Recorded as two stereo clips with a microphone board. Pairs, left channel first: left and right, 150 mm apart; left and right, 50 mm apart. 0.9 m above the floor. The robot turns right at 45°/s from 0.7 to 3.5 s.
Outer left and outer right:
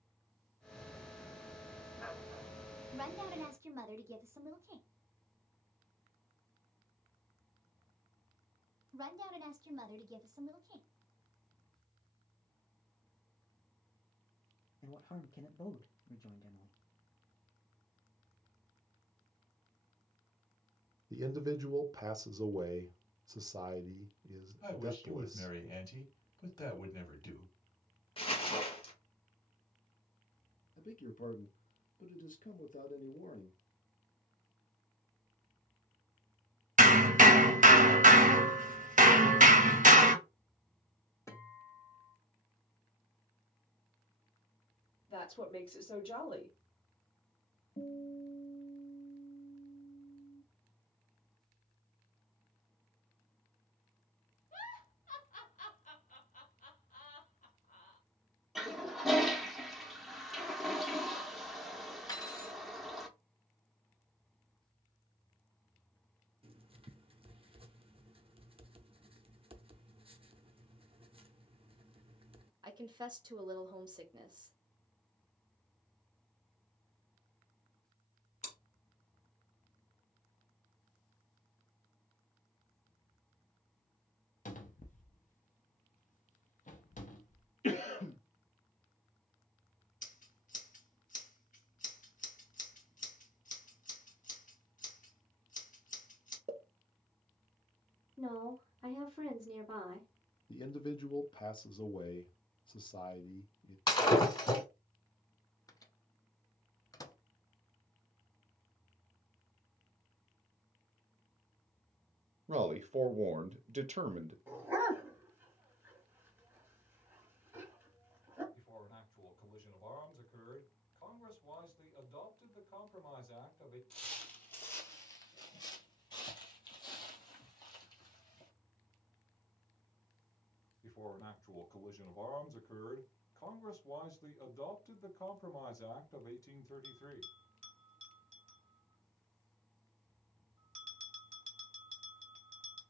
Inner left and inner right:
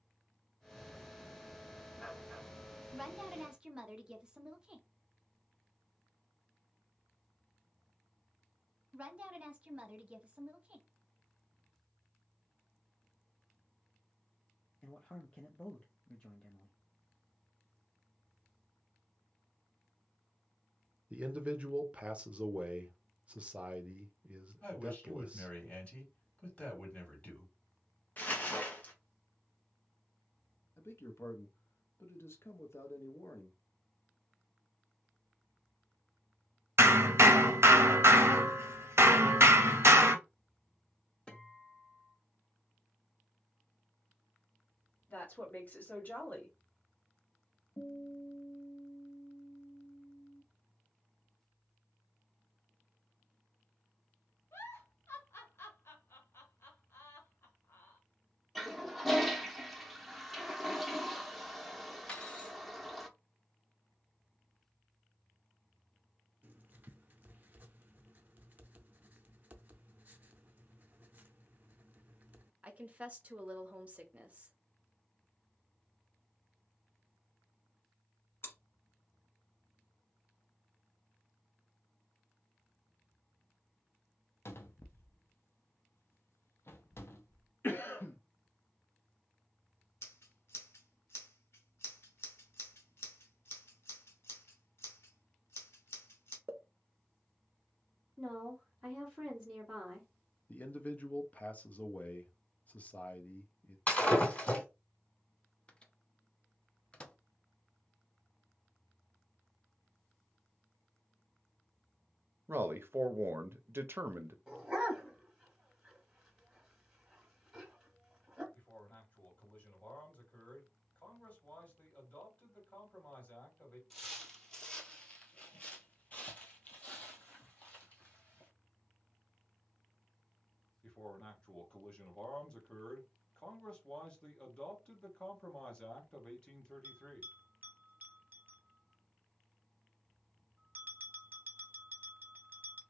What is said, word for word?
Run down and ask your mother to give us some little cake. Run down and ask your mother to give us some little cake. And what harm can it bode? Rejoined Emily. The individual passes away. Society is I deathless. wish you would marry Auntie, but that would never do. I beg your pardon, but it has come without any warning. That's what makes it so jolly. I confessed to a little homesickness. No, I have friends nearby. The individual passes away. Society is... Raleigh, forewarned, determined. Before an actual collision of arms occurred, Congress wisely adopted the Compromise Act of a... Before an actual collision of arms occurred, Congress wisely adopted the Compromise Act of eighteen thirty-three.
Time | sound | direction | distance
2.9 | a woman speaking | 5° left (ahead or behind) | 0.6 m
8.9 | a woman speaking | 25° right (ahead or behind) | 0.9 m
14.8 | a man speaking | 25° left (ahead or behind) | 0.5 m
21.1 | a man speaking | 25° right (ahead or behind) | 0.6 m
24.6 | a man speaking | 30° left (ahead or behind) | 2 m
28.2 | crumpling | 40° left (ahead or behind) | 0.9 m
30.8 | a man speaking | 60° left (ahead or behind) | 0.9 m
36.8 | hammering | 60° right (ahead or behind) | 0.7 m
41.3 | a guitar | 20° left (ahead or behind) | 0.8 m
45.1 | a woman speaking | 35° left (ahead or behind) | 1.8 m
47.8 | a guitar | 60° left (ahead or behind) | 1.2 m
54.5 | a giggle | 60° left (ahead or behind) | 1.0 m
58.5 | a toilet flushing | centre (ahead or behind) | 0.6 m
62.1 | cutlery clinking | 25° left (ahead or behind) | 1.1 m
66.4 | writing | 40° right (ahead or behind) | 0.5 m
72.6 | a woman speaking | 30° right (ahead or behind) | 0.8 m
78.4 | chewing | 50° left (ahead or behind) | 1.5 m
84.5 | a cupboard door | 60° left (ahead or behind) | 0.7 m
87.6 | a cough | 50° left (ahead or behind) | 0.9 m
90.0 | scissors | 60° left (ahead or behind) | 0.9 m
96.5 | a pop | 50° right (ahead or behind) | 0.5 m
98.2 | a woman speaking | 5° left (ahead or behind) | 1.4 m
100.5 | a man speaking | 35° left (ahead or behind) | 0.7 m
103.9 | breaking glass | 30° left (ahead or behind) | 2 m
105.7 | a microwave | 25° left (ahead or behind) | 0.5 m
112.5 | a man speaking | 50° right (ahead or behind) | 0.5 m
114.5 | a dog barking | 15° right (ahead or behind) | 1.2 m
118.5 | a man speaking | 30° left (ahead or behind) | 2 m
123.9 | footsteps | 5° left (ahead or behind) | 1.2 m
130.8 | a man speaking | 20° left (ahead or behind) | 1.0 m
136.8 | a bell | 40° right (ahead or behind) | 0.9 m